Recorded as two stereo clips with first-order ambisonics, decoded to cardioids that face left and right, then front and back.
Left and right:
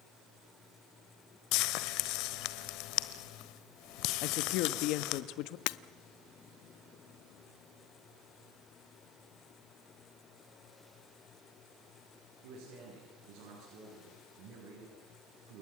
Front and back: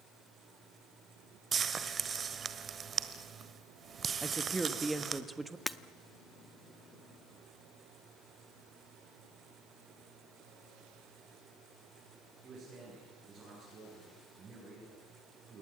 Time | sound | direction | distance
1.5 | frying | 110° left | 1.2 m
4.2 | a woman speaking | 100° left | 1.2 m
5.7 | breaking glass | 85° left | 0.7 m
12.4 | a man speaking | 105° right | 9.5 m